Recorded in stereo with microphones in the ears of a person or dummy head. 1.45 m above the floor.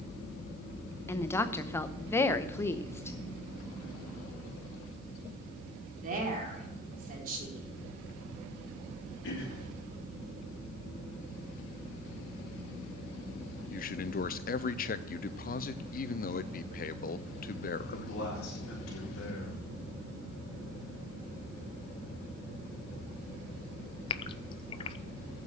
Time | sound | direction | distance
1.1 | a woman speaking | 15° left (ahead or behind) | 0.7 m
6.0 | a woman speaking | 50° right (ahead or behind) | 4 m
9.2 | throat clearing | 75° left (ahead or behind) | 3.5 m
13.7 | a man speaking | 45° left (ahead or behind) | 0.6 m
17.9 | a man speaking | 80° left | 4 m
24.1 | a gasp | 25° left (ahead or behind) | 0.6 m